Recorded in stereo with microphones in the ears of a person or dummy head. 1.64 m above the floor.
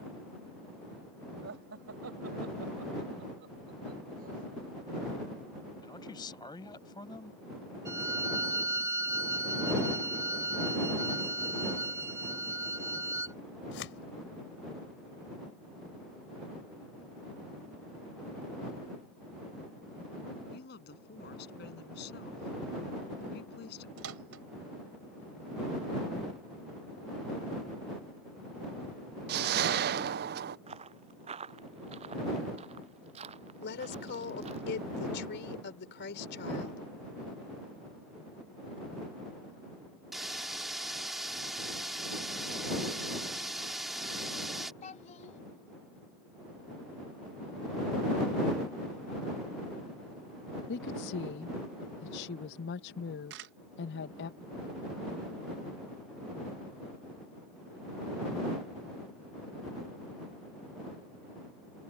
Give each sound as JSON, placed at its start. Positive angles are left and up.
{"t": 1.4, "sound": "laughter", "side_deg": -60}
{"t": 5.8, "sound": "a man speaking", "side_deg": 20}
{"t": 7.8, "sound": "a violin", "side_deg": -20}
{"t": 13.7, "sound": "tearing paper", "side_deg": 75}
{"t": 20.5, "sound": "a woman speaking", "side_deg": 55}
{"t": 24.0, "sound": "a microwave", "side_deg": -80}
{"t": 29.3, "sound": "a whoosh", "side_deg": -60}
{"t": 30.7, "sound": "footsteps", "side_deg": -40}
{"t": 33.6, "sound": "a woman speaking", "side_deg": 65}
{"t": 40.1, "sound": "a hiss", "side_deg": -5}
{"t": 44.8, "sound": "a child speaking", "side_deg": 35}
{"t": 50.7, "sound": "a woman speaking", "side_deg": 65}
{"t": 53.3, "sound": "a camera shutter", "side_deg": -60}